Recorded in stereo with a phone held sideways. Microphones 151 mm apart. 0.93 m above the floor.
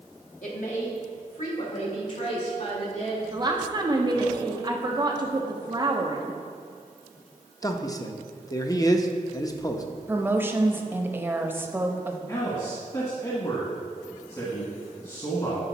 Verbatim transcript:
It may frequently be traced by the dead. The last time I made a cake, I forgot to put the flour in. Stop, he said. There he is, at his post. Her motions and air spoke of... Alice, that's Edward, said he, so loud.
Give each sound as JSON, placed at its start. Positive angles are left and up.
{"t": 0.4, "sound": "a woman speaking", "side_deg": 65, "distance_m": 1.9}
{"t": 3.3, "sound": "a woman speaking", "side_deg": -30, "distance_m": 0.8}
{"t": 7.6, "sound": "a man speaking", "side_deg": 25, "distance_m": 0.7}
{"t": 10.1, "sound": "a woman speaking", "side_deg": -15, "distance_m": 0.8}
{"t": 12.3, "sound": "a man speaking", "side_deg": 30, "distance_m": 1.7}